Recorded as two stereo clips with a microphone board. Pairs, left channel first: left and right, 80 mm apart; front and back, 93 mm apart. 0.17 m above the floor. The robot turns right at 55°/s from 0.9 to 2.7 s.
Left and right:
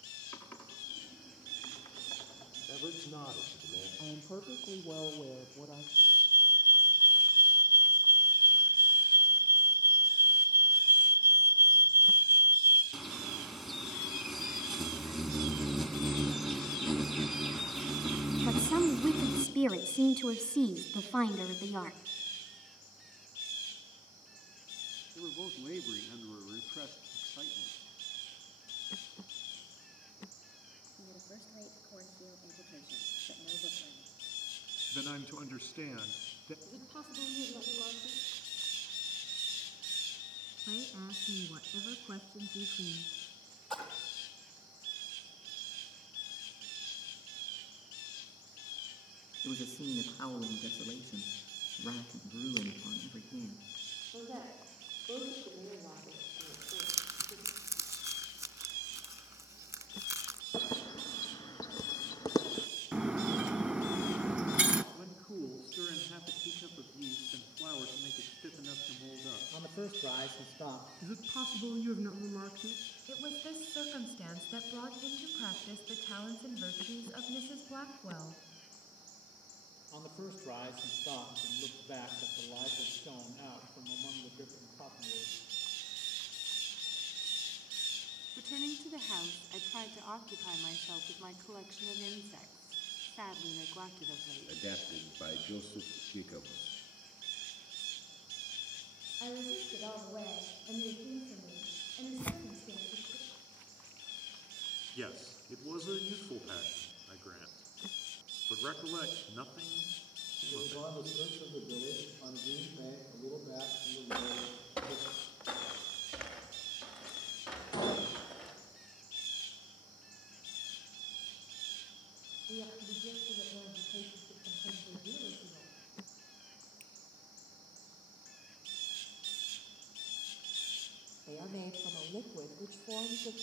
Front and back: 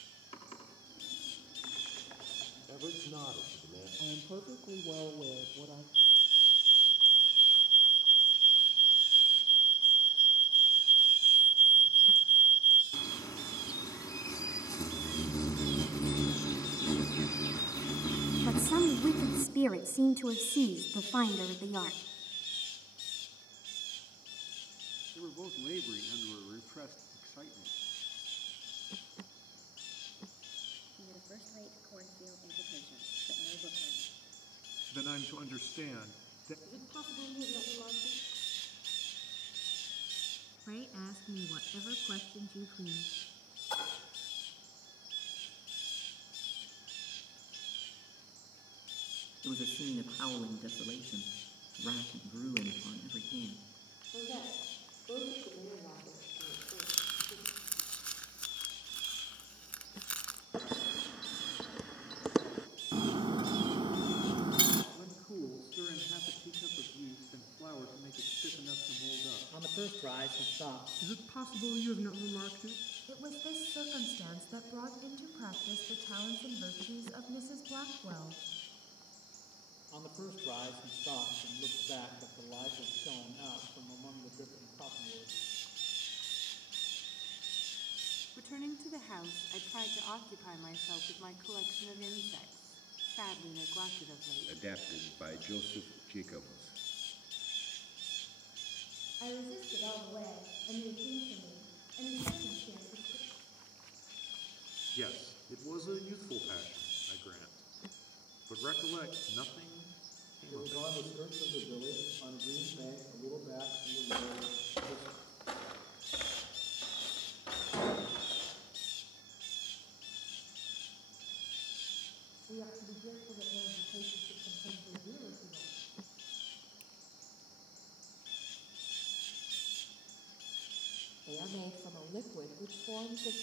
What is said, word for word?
Beveridge nodded to the man. I am perfectly well aware of what I... But some wicked spirit seemed to have seized the finder of the Ark. They were both laboring under a repressed excitement. He had a first-rate cornfield education, but no book learning. Then I'm to understand that... Is it possible you let me love you? Pray ask me whatever questions you please. It was a scene of howling desolation. Wrath grew in upon every hand. For that, both the mayor nodded and the church. When cool, stir in half a teacup of yeast and flour to make it stiff enough to mold up. On the first rise, he stopped. Is it possible you have not remarked it? It was this circumstance that brought into practice the talents and virtues of Missus Blackwell. On the first rise, he stopped and looked back at the light that shone out from among the dripping cottonwoods. Returning to the house, I tried to occupy myself with my collection of insects, sadly neglected of late. Adapted by Joseph Jacobs. I resisted all the way, and they came to me, and the circumstances... Yes, it was a youthful passion, I grant. But recollect, nothing came of it. On the skirts of the village, on a green bank, a little back from the road. We have to be careful that no invitation to contain the dealers, you know. They are made from a liquid which forms a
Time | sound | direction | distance
0.3 | typing on a keyboard | 15° left | 6.5 m
2.7 | a man speaking | 120° left | 4 m
4.0 | a woman speaking | 155° left | 4.5 m
5.9 | a fire alarm | 110° left | 3.5 m
12.9 | a bird | 5° right | 1.4 m
18.4 | a woman speaking | 25° left | 1.1 m
25.1 | a man speaking | 35° left | 1.0 m
31.0 | a woman speaking | 105° left | 2.5 m
34.9 | a man speaking | 45° left | 1.4 m
36.6 | a woman speaking | 5° right | 5 m
40.7 | a woman speaking | 75° right | 1.4 m
43.7 | a splash | 5° left | 5 m
49.4 | a man speaking | 70° left | 2.5 m
52.6 | a finger snap | 65° left | 2.5 m
54.1 | a woman speaking | 10° right | 7 m
56.4 | crumpling | 65° right | 1.8 m
60.5 | keys jangling | 85° left | 1.1 m
62.9 | breaking glass | 170° right | 1.0 m
64.9 | a man speaking | straight ahead | 2 m
69.5 | a man speaking | 60° left | 3.5 m
71.0 | a woman speaking | 60° right | 2 m
73.1 | a woman speaking | 150° left | 2 m
79.9 | a man speaking | 35° left | 4.5 m
88.4 | a woman speaking | 15° right | 1.3 m
94.5 | a man speaking | 100° left | 2 m
99.2 | a woman speaking | 30° left | 9.5 m
102.2 | tearing paper | 35° left | 0.7 m
105.0 | a man speaking | straight ahead | 2 m
110.5 | a man speaking | 65° left | 7.5 m
114.1 | footsteps | 15° left | 5.5 m
117.7 | a gunshot | 60° left | 3 m
122.5 | a woman speaking | 55° left | 7 m
126.8 | a finger snap | 25° left | 3 m
131.3 | a woman speaking | 35° left | 4 m